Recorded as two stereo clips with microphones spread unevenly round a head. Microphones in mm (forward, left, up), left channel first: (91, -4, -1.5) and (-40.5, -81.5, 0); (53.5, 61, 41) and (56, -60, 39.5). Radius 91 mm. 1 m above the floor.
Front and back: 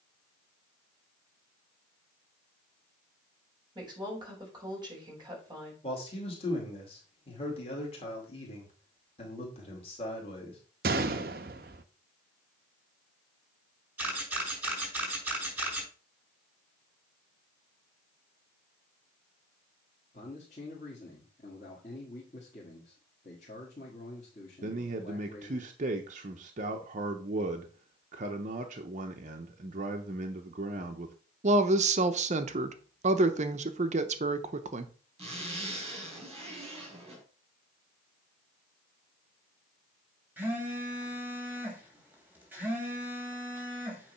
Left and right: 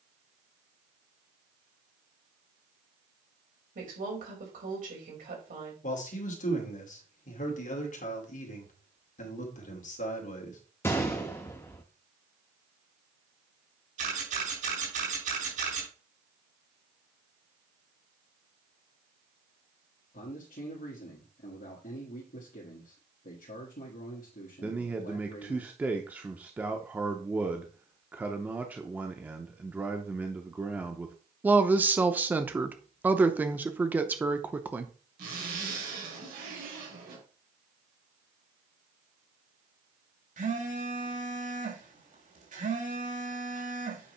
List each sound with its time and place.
3.8 s a woman speaking: 85° right, 5 m
5.8 s a man speaking: 90° left, 2.5 m
10.8 s a gunshot: 170° left, 0.5 m
14.0 s a camera shutter: 70° right, 5.5 m
20.1 s a man speaking: 85° left, 1.8 m
24.6 s a man speaking: 160° right, 0.7 m
31.4 s a woman speaking: 160° right, 0.7 m
35.2 s a zipper: 95° right, 4.5 m
40.4 s a phone buzzing: 70° right, 3.5 m